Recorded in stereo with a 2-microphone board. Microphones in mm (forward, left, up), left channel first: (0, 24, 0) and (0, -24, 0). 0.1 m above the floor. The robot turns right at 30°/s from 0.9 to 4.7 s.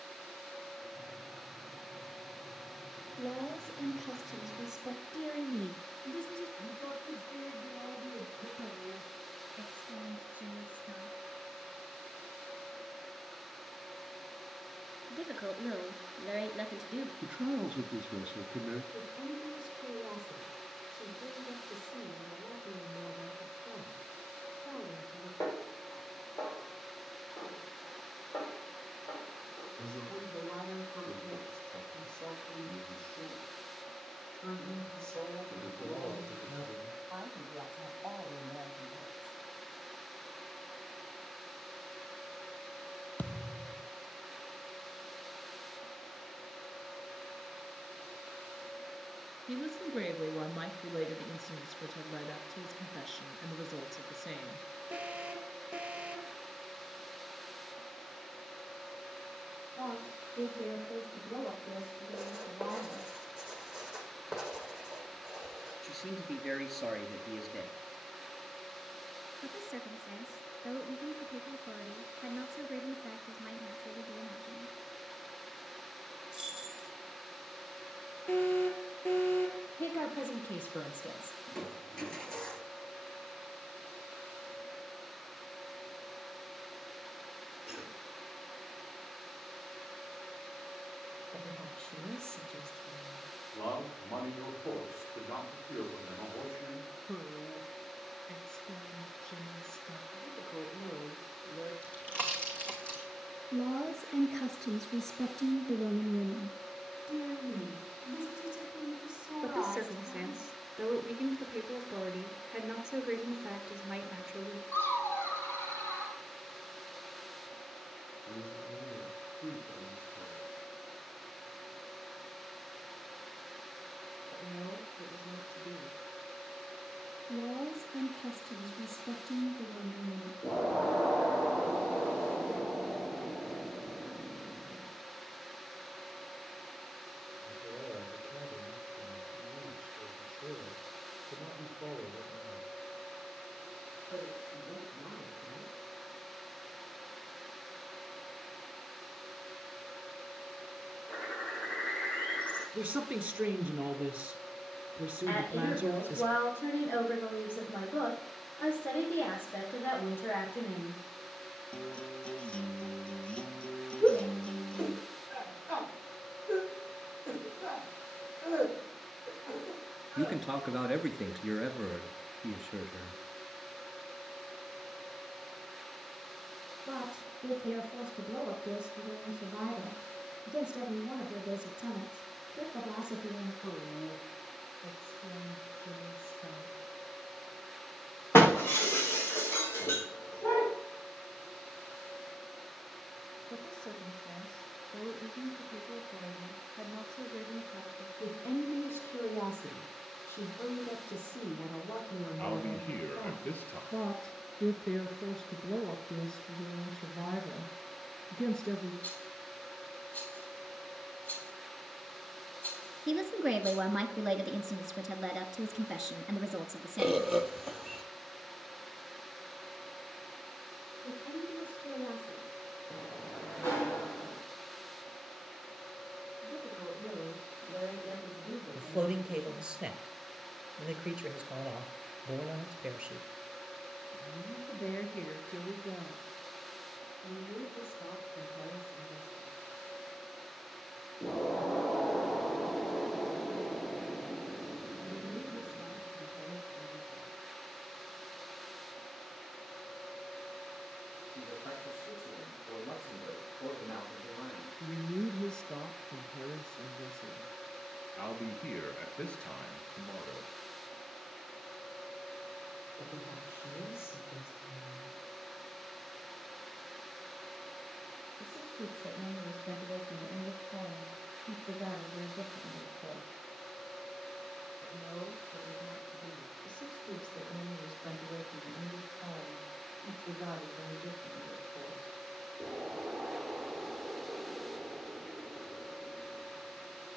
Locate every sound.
3.2 s a woman speaking: 145° left, 2.0 m; by 5.0 s 165° right, 2.0 m
5.1 s a woman speaking: 20° left (ahead or behind), 1.1 m
6.6 s a man speaking: 70° left (ahead or behind), 8.5 m
8.6 s a woman speaking: 40° right (ahead or behind), 1.5 m
15.1 s a woman speaking: 10° right (ahead or behind), 1.2 m
17.2 s a man speaking: 20° right (ahead or behind), 1.1 m
18.9 s a woman speaking: 5° right (ahead or behind), 2 m
25.4 s a snare drum: 80° left, 7 m
29.8 s a man speaking: 20° left (ahead or behind), 5 m
35.6 s a man speaking: 55° left (ahead or behind), 2.5 m
37.1 s a woman speaking: 25° right (ahead or behind), 2.5 m
43.2 s a thud: 35° left (ahead or behind), 0.6 m
49.5 s a woman speaking: centre (ahead or behind), 1.1 m
54.9 s an alarm: 25° right (ahead or behind), 1.8 m
59.8 s a woman speaking: 70° left (ahead or behind), 7 m
62.1 s writing: 5° right (ahead or behind), 5 m
65.8 s a man speaking: centre (ahead or behind), 1.4 m
69.4 s a woman speaking: 5° right (ahead or behind), 1.2 m
76.3 s keys jangling: 10° right (ahead or behind), 2.5 m
78.3 s an alarm: 45° left (ahead or behind), 3.5 m
79.8 s a woman speaking: 50° left (ahead or behind), 2.5 m
81.5 s crushing: 15° left (ahead or behind), 2.5 m
87.7 s a cough: 10° right (ahead or behind), 2.5 m
91.3 s a woman speaking: 15° left (ahead or behind), 2.5 m
93.5 s a man speaking: 75° left (ahead or behind), 6.5 m
97.1 s a woman speaking: 15° left (ahead or behind), 1.3 m
100.1 s a woman speaking: 55° left (ahead or behind), 3.5 m
101.8 s a pop: 25° left (ahead or behind), 2 m
103.5 s a woman speaking: 10° left (ahead or behind), 1.3 m
107.1 s a woman speaking: 10° right (ahead or behind), 5.5 m
109.4 s a woman speaking: 15° right (ahead or behind), 1.5 m
114.7 s laughter: 65° left (ahead or behind), 3.5 m
118.3 s a man speaking: 65° left (ahead or behind), 3.5 m
124.3 s a woman speaking: 55° left (ahead or behind), 3 m
127.3 s a woman speaking: 5° left (ahead or behind), 2.5 m
130.4 s an explosion: 60° left (ahead or behind), 7.5 m
137.4 s a man speaking: centre (ahead or behind), 2.5 m
144.1 s a woman speaking: 60° left (ahead or behind), 5.5 m
151.1 s a bird: 35° left (ahead or behind), 7 m
152.7 s a woman speaking: 30° right (ahead or behind), 1.2 m
155.3 s a woman speaking: 50° left (ahead or behind), 4 m
161.7 s a guitar: 25° left (ahead or behind), 0.9 m
164.0 s a shout: 25° left (ahead or behind), 6.5 m
170.2 s a man speaking: centre (ahead or behind), 1.2 m
176.9 s a woman speaking: 15° right (ahead or behind), 5 m
183.6 s a woman speaking: 60° left (ahead or behind), 3.5 m
188.3 s breaking glass: 65° left (ahead or behind), 5 m
193.5 s a woman speaking: 20° left (ahead or behind), 2.5 m
198.2 s a woman speaking: 65° left (ahead or behind), 3 m
202.4 s a man speaking: 40° left (ahead or behind), 1.7 m
203.9 s a woman speaking: 15° left (ahead or behind), 1.4 m
209.0 s a rattle: 40° left (ahead or behind), 2.5 m
213.1 s a woman speaking: 5° right (ahead or behind), 1.1 m
217.0 s a bird: 5° right (ahead or behind), 1.2 m
221.0 s a woman speaking: 45° left (ahead or behind), 8 m
222.9 s a sliding door: 60° left (ahead or behind), 3 m
226.4 s a woman speaking: 10° left (ahead or behind), 3.5 m
228.8 s a man speaking: 20° right (ahead or behind), 1.5 m
234.1 s a woman speaking: 35° left (ahead or behind), 1.6 m
237.2 s a man speaking: 60° left (ahead or behind), 4 m
241.2 s an explosion: 50° left (ahead or behind), 4 m
245.0 s a man speaking: 15° right (ahead or behind), 3.5 m
251.3 s a man speaking: 75° left (ahead or behind), 6.5 m
254.8 s a man speaking: 15° left (ahead or behind), 1.1 m
258.2 s a man speaking: 25° left (ahead or behind), 1.7 m
263.0 s a woman speaking: 65° left (ahead or behind), 5 m
268.4 s a woman speaking: 30° left (ahead or behind), 2.5 m
274.8 s a woman speaking: 45° left (ahead or behind), 7 m
276.6 s a woman speaking: 5° left (ahead or behind), 4.5 m
282.6 s an explosion: 25° right (ahead or behind), 1.1 m